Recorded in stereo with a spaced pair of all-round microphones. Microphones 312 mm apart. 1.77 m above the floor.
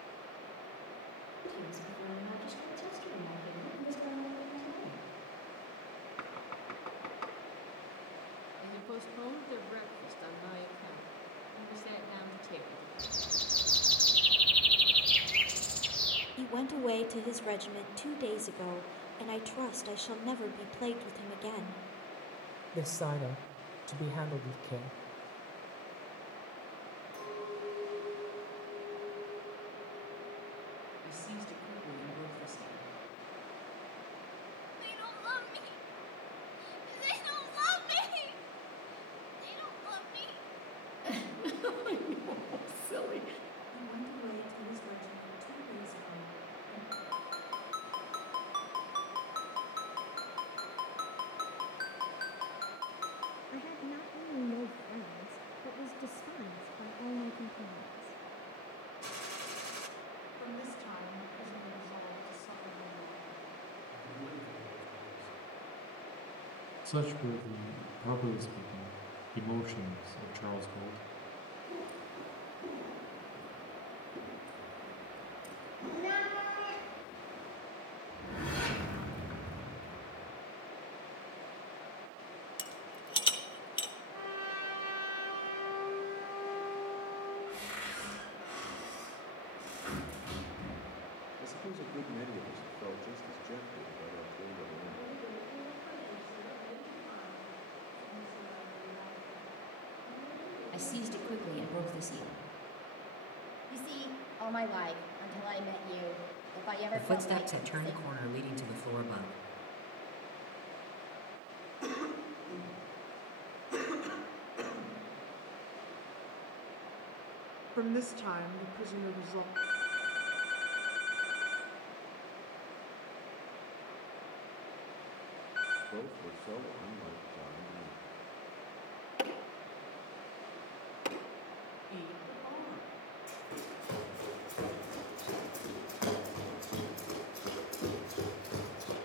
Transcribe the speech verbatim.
He was before the magistrates yesterday, I think. He was going over there today. And he postponed their breakfast on my account, and we sat down to table. He went away to his regiment two days ago, and I trust I shall never be plagued with him again. Yes, Sina, to be handled with care. He seized a quickly and ruthless hand. They don't love me! They don't love me! They don't love me! Oh, silly. He went away to his regiment two days ago. I had not only no friends, but was despised by all my companions. From this time, the prisoner resolved to suffer no more. Such were the, properly speaking, emotions of Charles Gould. I suppose a good many of us felt just as Jeff did about our poor little woman. I seized it quickly and broke the seal. You see, all my life, until I met you, if I ever... The footsteps had turned the corner leading to the floor above. From this time, the prisoner resolved... Both were so unlike John and me. Eat the bar.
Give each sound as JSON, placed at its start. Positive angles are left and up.
{"t": 1.4, "sound": "a woman speaking", "side_deg": 60, "distance_m": 5.0}
{"t": 6.2, "sound": "knocking", "side_deg": -65, "distance_m": 1.8}
{"t": 8.6, "sound": "a woman speaking", "side_deg": 60, "distance_m": 1.1}
{"t": 13.0, "sound": "a bird", "side_deg": 5, "distance_m": 1.0}
{"t": 16.4, "sound": "a woman speaking", "side_deg": 20, "distance_m": 0.7}
{"t": 22.7, "sound": "a woman speaking", "side_deg": 10, "distance_m": 0.6}
{"t": 27.1, "sound": "a clink", "side_deg": 65, "distance_m": 6.0}
{"t": 31.0, "sound": "a woman speaking", "side_deg": 60, "distance_m": 3.0}
{"t": 34.8, "sound": "crying", "side_deg": 55, "distance_m": 0.5}
{"t": 41.0, "sound": "a giggle", "side_deg": 5, "distance_m": 2.0}
{"t": 43.7, "sound": "a woman speaking", "side_deg": 60, "distance_m": 6.0}
{"t": 46.9, "sound": "a ringtone", "side_deg": -10, "distance_m": 0.9}
{"t": 53.5, "sound": "a woman speaking", "side_deg": 35, "distance_m": 0.5}
{"t": 59.0, "sound": "a gunshot", "side_deg": -55, "distance_m": 1.6}
{"t": 60.4, "sound": "a woman speaking", "side_deg": 70, "distance_m": 3.5}
{"t": 63.9, "sound": "a man speaking", "side_deg": 0, "distance_m": 5.0}
{"t": 66.8, "sound": "a man speaking", "side_deg": 45, "distance_m": 1.7}
{"t": 71.7, "sound": "a cat meowing", "side_deg": 25, "distance_m": 6.0}
{"t": 78.1, "sound": "a whoosh", "side_deg": 70, "distance_m": 4.0}
{"t": 82.6, "sound": "a rattle", "side_deg": 15, "distance_m": 1.0}
{"t": 84.1, "sound": "a trumpet", "side_deg": 80, "distance_m": 8.0}
{"t": 87.5, "sound": "a cupboard door", "side_deg": 65, "distance_m": 6.5}
{"t": 91.4, "sound": "a man speaking", "side_deg": 10, "distance_m": 2.0}
{"t": 95.0, "sound": "a woman speaking", "side_deg": 55, "distance_m": 5.0}
{"t": 100.7, "sound": "a woman speaking", "side_deg": 35, "distance_m": 3.0}
{"t": 103.7, "sound": "a woman speaking", "side_deg": 15, "distance_m": 2.0}
{"t": 106.9, "sound": "a man speaking", "side_deg": -55, "distance_m": 1.3}
{"t": 111.8, "sound": "a cough", "side_deg": 0, "distance_m": 4.5}
{"t": 117.8, "sound": "a woman speaking", "side_deg": -55, "distance_m": 0.6}
{"t": 119.5, "sound": "a phone ringing", "side_deg": 0, "distance_m": 4.5}
{"t": 125.9, "sound": "a man speaking", "side_deg": 10, "distance_m": 1.3}
{"t": 129.2, "sound": "chopping", "side_deg": -25, "distance_m": 2.5}
{"t": 131.9, "sound": "a woman speaking", "side_deg": 60, "distance_m": 1.6}
{"t": 133.3, "sound": "running footsteps", "side_deg": 75, "distance_m": 7.5}